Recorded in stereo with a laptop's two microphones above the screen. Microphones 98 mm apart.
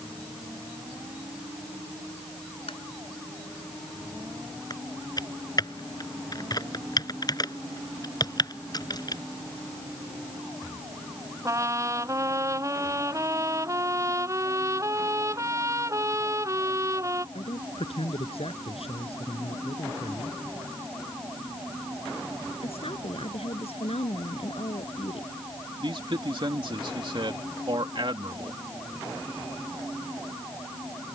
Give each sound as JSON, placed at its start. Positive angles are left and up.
{"t": 2.7, "sound": "tapping", "side_deg": 80}
{"t": 4.7, "sound": "typing on a keyboard", "side_deg": 40}
{"t": 11.4, "sound": "a trumpet", "side_deg": -30}
{"t": 17.4, "sound": "a man speaking", "side_deg": 85}
{"t": 22.6, "sound": "a woman speaking", "side_deg": 80}
{"t": 25.8, "sound": "a man speaking", "side_deg": -55}